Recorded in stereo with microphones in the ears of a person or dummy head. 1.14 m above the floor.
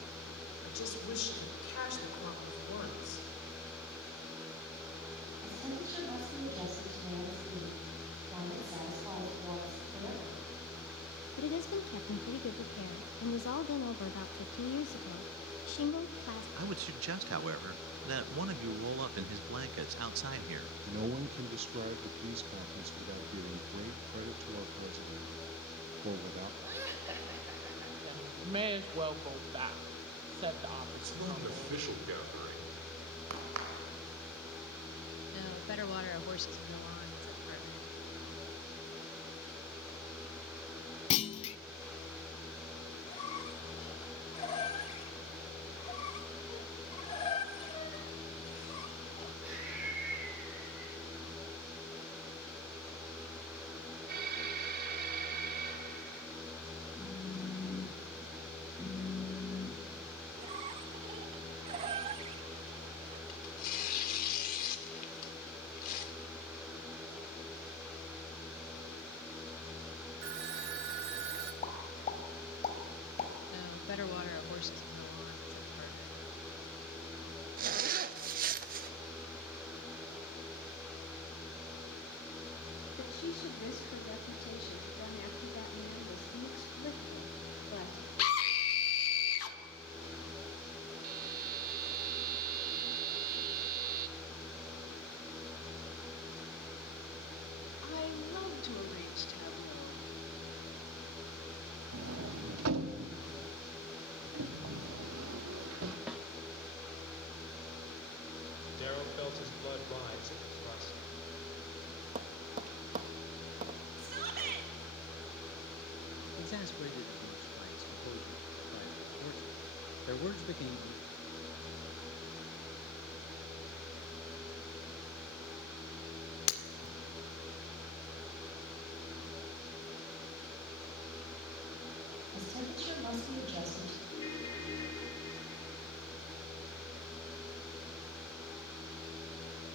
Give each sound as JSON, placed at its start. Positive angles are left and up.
{"t": 0.6, "sound": "a woman speaking", "side_deg": 75, "distance_m": 5.5}
{"t": 5.4, "sound": "a woman speaking", "side_deg": -15, "distance_m": 9.5}
{"t": 11.4, "sound": "a woman speaking", "side_deg": 60, "distance_m": 0.9}
{"t": 16.6, "sound": "a man speaking", "side_deg": -70, "distance_m": 0.6}
{"t": 20.9, "sound": "a man speaking", "side_deg": -35, "distance_m": 0.7}
{"t": 26.6, "sound": "laughter", "side_deg": -15, "distance_m": 4.5}
{"t": 28.1, "sound": "a woman speaking", "side_deg": -30, "distance_m": 1.4}
{"t": 30.9, "sound": "a man speaking", "side_deg": -75, "distance_m": 3.0}
{"t": 33.3, "sound": "a crack", "side_deg": -85, "distance_m": 5.0}
{"t": 35.3, "sound": "a woman speaking", "side_deg": 60, "distance_m": 0.8}
{"t": 41.1, "sound": "a clunk", "side_deg": 35, "distance_m": 0.7}
{"t": 43.1, "sound": "a squeak", "side_deg": 35, "distance_m": 2.5}
{"t": 49.4, "sound": "laughter", "side_deg": -5, "distance_m": 3.5}
{"t": 54.1, "sound": "an alarm", "side_deg": -50, "distance_m": 3.0}
{"t": 57.0, "sound": "a phone buzzing", "side_deg": 5, "distance_m": 2.5}
{"t": 60.4, "sound": "a squeak", "side_deg": -25, "distance_m": 0.9}
{"t": 63.3, "sound": "tearing paper", "side_deg": 45, "distance_m": 2.5}
{"t": 70.2, "sound": "a phone ringing", "side_deg": -60, "distance_m": 1.5}
{"t": 71.6, "sound": "a pop", "side_deg": 35, "distance_m": 4.0}
{"t": 73.5, "sound": "a woman speaking", "side_deg": 70, "distance_m": 1.2}
{"t": 77.6, "sound": "a zipper", "side_deg": -45, "distance_m": 0.8}
{"t": 83.0, "sound": "a woman speaking", "side_deg": 50, "distance_m": 2.5}
{"t": 88.2, "sound": "a scream", "side_deg": 75, "distance_m": 1.8}
{"t": 91.0, "sound": "a buzzer", "side_deg": -50, "distance_m": 1.5}
{"t": 97.8, "sound": "a woman speaking", "side_deg": 60, "distance_m": 2.0}
{"t": 101.9, "sound": "a sliding door", "side_deg": -80, "distance_m": 1.5}
{"t": 106.1, "sound": "a snare drum", "side_deg": -5, "distance_m": 0.8}
{"t": 108.8, "sound": "a man speaking", "side_deg": 30, "distance_m": 3.5}
{"t": 112.2, "sound": "tapping", "side_deg": -40, "distance_m": 1.2}
{"t": 114.0, "sound": "a shout", "side_deg": -50, "distance_m": 2.5}
{"t": 116.4, "sound": "a man speaking", "side_deg": 60, "distance_m": 0.9}
{"t": 126.5, "sound": "breaking glass", "side_deg": 85, "distance_m": 2.0}
{"t": 132.3, "sound": "a woman speaking", "side_deg": -30, "distance_m": 7.5}
{"t": 134.1, "sound": "a ringtone", "side_deg": 20, "distance_m": 5.5}